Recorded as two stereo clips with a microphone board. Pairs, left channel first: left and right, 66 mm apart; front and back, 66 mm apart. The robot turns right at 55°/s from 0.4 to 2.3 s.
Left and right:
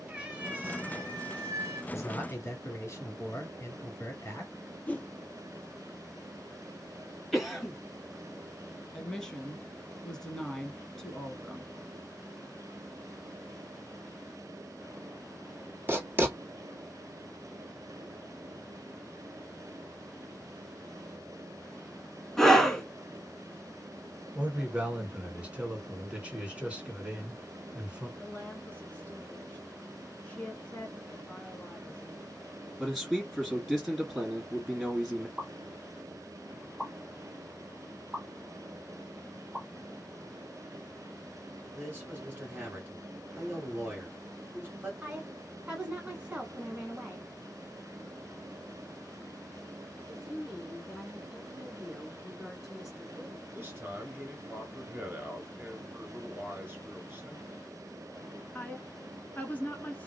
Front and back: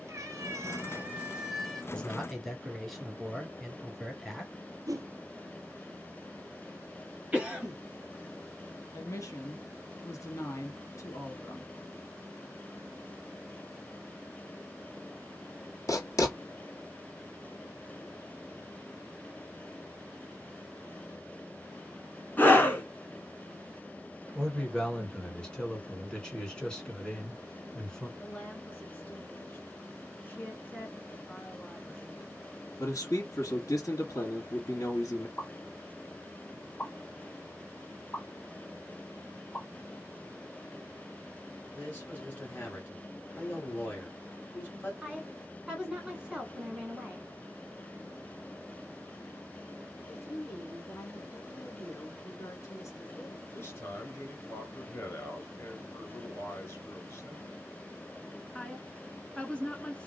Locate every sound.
0.1 s a cat meowing: 160° right, 1.2 m; by 1.8 s 80° right, 1.2 m
1.9 s a man speaking: 70° left, 2 m; by 4.5 s 90° left, 2 m
4.9 s a whoosh: 155° left, 0.7 m
7.3 s a cough: 175° right, 1.3 m
8.9 s a woman speaking: 5° left, 1.6 m
15.9 s writing: 30° right, 1.3 m
22.4 s a scream: 10° left, 1.1 m
24.4 s a man speaking: 60° right, 1.4 m
28.2 s a woman speaking: 45° left, 1.8 m
32.8 s a man speaking: straight ahead, 1.7 m
35.4 s a pop: 25° right, 1.2 m
41.8 s a man speaking: 50° right, 1.8 m
45.0 s a woman speaking: 130° right, 1.4 m
50.1 s a woman speaking: 10° right, 2 m
53.5 s a man speaking: 40° right, 1.9 m
58.5 s a woman speaking: 55° left, 1.1 m